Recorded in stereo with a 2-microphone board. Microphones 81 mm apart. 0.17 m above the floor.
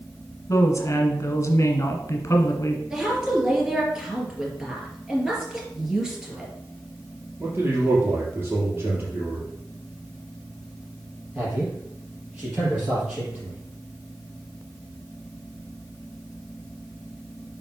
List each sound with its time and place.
0.5 s a woman speaking: 40° left (ahead or behind), 1.3 m
2.9 s a woman speaking: 5° right (ahead or behind), 3 m
7.4 s a man speaking: 25° right (ahead or behind), 3 m
11.3 s a man speaking: 10° right (ahead or behind), 3 m